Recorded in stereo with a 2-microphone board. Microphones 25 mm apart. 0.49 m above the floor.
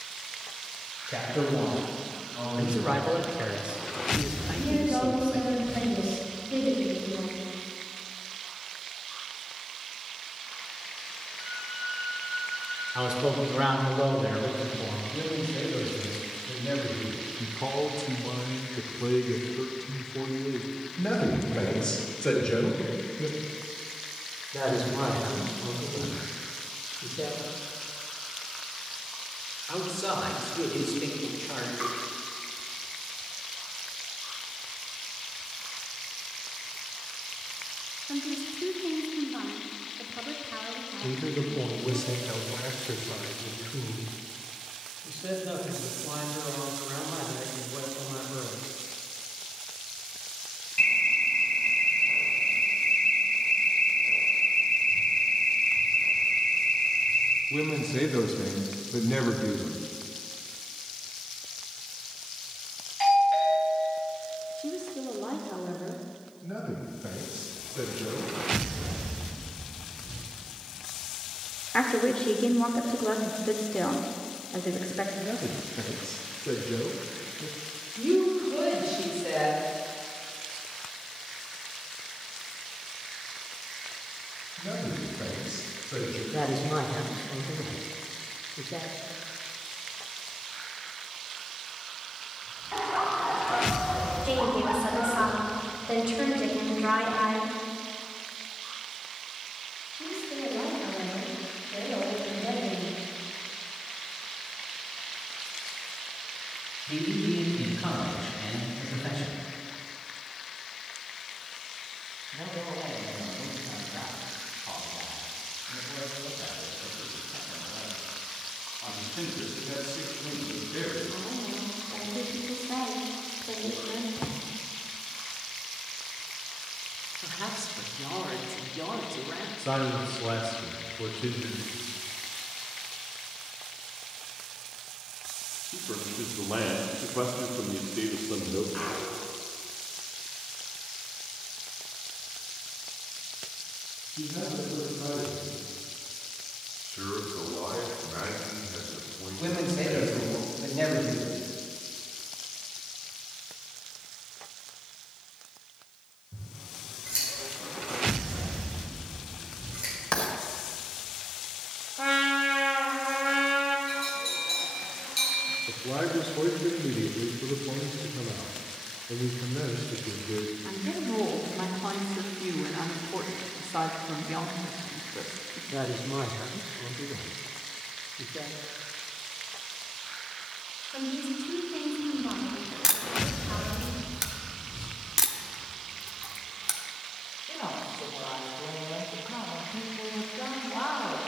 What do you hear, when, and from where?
1.1 s a man speaking: 45° right (ahead or behind), 1.8 m; by 3.1 s 65° right (ahead or behind), 3.5 m
2.6 s a man speaking: 50° right (ahead or behind), 1.0 m
4.5 s a woman speaking: 70° right (ahead or behind), 4 m
11.4 s a flute: 50° right (ahead or behind), 4.5 m
12.9 s a man speaking: 45° right (ahead or behind), 1.6 m
15.1 s a man speaking: 45° left (ahead or behind), 2.5 m
17.4 s a man speaking: 5° left (ahead or behind), 1.1 m
21.0 s a man speaking: 30° left (ahead or behind), 1.8 m
24.5 s a woman speaking: 15° right (ahead or behind), 1.6 m
29.7 s a man speaking: centre (ahead or behind), 1.7 m
31.8 s tapping: 55° right (ahead or behind), 3 m
38.1 s a woman speaking: 20° right (ahead or behind), 1.0 m
41.0 s a man speaking: 25° left (ahead or behind), 1.3 m
45.0 s a man speaking: 60° right (ahead or behind), 1.8 m
50.8 s an alarm: 50° left (ahead or behind), 1.4 m
57.5 s a man speaking: 5° left (ahead or behind), 0.9 m
63.0 s a doorbell: 15° right (ahead or behind), 4.5 m
64.6 s a woman speaking: 30° left (ahead or behind), 0.9 m
66.4 s a man speaking: 65° right (ahead or behind), 3 m
71.7 s a woman speaking: 40° left (ahead or behind), 0.9 m
75.2 s a man speaking: 20° left (ahead or behind), 0.9 m
78.0 s a woman speaking: 40° right (ahead or behind), 1.8 m
84.6 s a man speaking: 45° right (ahead or behind), 2.5 m
86.3 s a woman speaking: 5° right (ahead or behind), 1.2 m
92.7 s laughter: 20° right (ahead or behind), 1.0 m
94.2 s a woman speaking: 45° right (ahead or behind), 2.5 m
99.9 s a woman speaking: 45° right (ahead or behind), 3 m
106.9 s a man speaking: centre (ahead or behind), 3.5 m
112.3 s a man speaking: 35° right (ahead or behind), 3.5 m
118.8 s a man speaking: 30° right (ahead or behind), 3.5 m
121.1 s a woman speaking: 5° right (ahead or behind), 1.2 m
124.2 s a drawer: 45° left (ahead or behind), 0.6 m
127.2 s a woman speaking: 5° right (ahead or behind), 1.0 m
129.6 s a man speaking: 10° left (ahead or behind), 1.2 m
135.7 s a man speaking: 5° right (ahead or behind), 0.9 m
138.7 s a clunk: 5° left (ahead or behind), 3 m
144.1 s a man speaking: 75° right (ahead or behind), 4.5 m
146.8 s a man speaking: 55° right (ahead or behind), 2 m
149.4 s a man speaking: 5° right (ahead or behind), 3 m
156.3 s scissors: 60° right (ahead or behind), 4.5 m
160.1 s writing: 55° left (ahead or behind), 1.3 m
162.0 s a trumpet: 20° right (ahead or behind), 1.6 m
163.9 s a bell: 10° right (ahead or behind), 2 m
165.7 s a man speaking: 10° right (ahead or behind), 0.8 m
170.7 s a woman speaking: 10° right (ahead or behind), 1.1 m
175.7 s a woman speaking: 25° right (ahead or behind), 0.7 m
180.9 s a woman speaking: 15° right (ahead or behind), 2 m
182.8 s a camera shutter: 15° right (ahead or behind), 0.8 m
187.5 s a woman speaking: 40° left (ahead or behind), 1.2 m